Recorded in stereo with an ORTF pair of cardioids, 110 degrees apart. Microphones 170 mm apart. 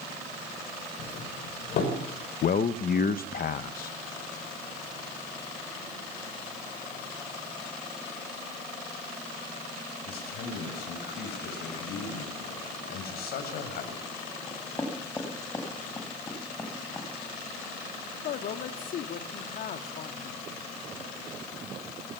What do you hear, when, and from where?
1.0 s a doorbell: 60° left, 6.5 m
2.4 s a man speaking: 65° left, 0.7 m
10.0 s a man speaking: 65° left, 7 m
14.5 s knocking: 15° left, 6 m
18.2 s a man speaking: 60° left, 2.0 m